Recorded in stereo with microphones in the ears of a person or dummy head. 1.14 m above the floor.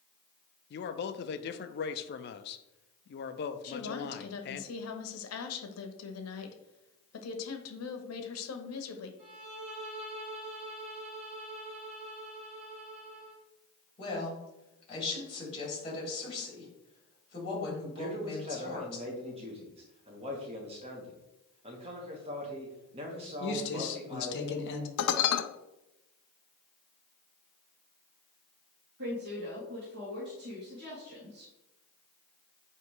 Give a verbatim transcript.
You are both of a different race from us. You are both she much alike. She wanted to get up and, and see how Missus Ashe had lived through the night, but the attempt to move made her so miserably. Well, I should suggest that of Circe, the woman who broke Men's heart, made any duties and wifely understanding, and Connachar thought he never saw. Eustace was taken and. Prince Udo put forward two suggestions.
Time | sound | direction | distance
0.7 | a man speaking | 50° left (ahead or behind) | 0.5 m
3.6 | a woman speaking | 80° left | 1.0 m
9.2 | a violin | 70° right (ahead or behind) | 2.5 m
14.0 | a woman speaking | 40° left (ahead or behind) | 3.5 m
18.0 | a man speaking | 30° right (ahead or behind) | 1.3 m
23.4 | a man speaking | 70° left (ahead or behind) | 1.2 m
25.0 | dishes clattering | 75° left (ahead or behind) | 0.6 m
29.0 | a woman speaking | 55° right (ahead or behind) | 2.5 m